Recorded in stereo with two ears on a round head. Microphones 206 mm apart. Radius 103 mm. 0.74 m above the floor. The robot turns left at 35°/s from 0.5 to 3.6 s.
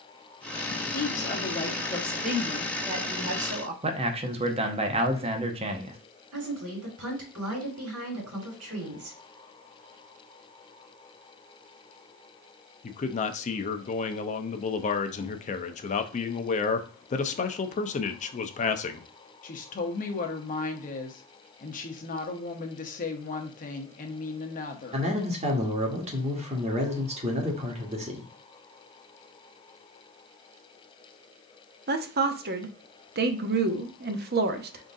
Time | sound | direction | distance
0.9 | a woman speaking | 45° left | 1.1 m
3.8 | a man speaking | 25° right (ahead or behind) | 0.6 m
6.3 | a woman speaking | 70° right (ahead or behind) | 2.5 m
12.8 | a man speaking | 30° left (ahead or behind) | 0.5 m
19.4 | a woman speaking | 35° left (ahead or behind) | 0.8 m
24.9 | a man speaking | 30° right (ahead or behind) | 1.2 m
31.9 | a woman speaking | 45° right (ahead or behind) | 0.6 m